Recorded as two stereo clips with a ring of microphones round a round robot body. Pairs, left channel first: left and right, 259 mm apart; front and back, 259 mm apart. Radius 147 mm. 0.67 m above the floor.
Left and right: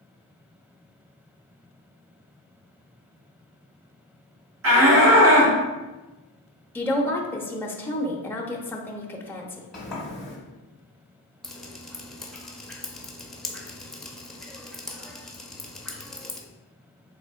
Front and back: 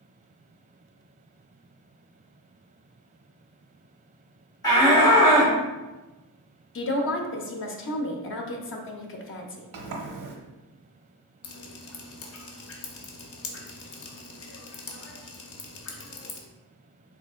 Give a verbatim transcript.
If you don't like this, you must tell me, and I'll get something you can fancy.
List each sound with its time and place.
4.6 s a shout: 75° right, 1.3 m
6.8 s a woman speaking: 10° left, 0.6 m
9.7 s a sliding door: straight behind, 0.9 m
11.4 s dripping: straight ahead, 0.6 m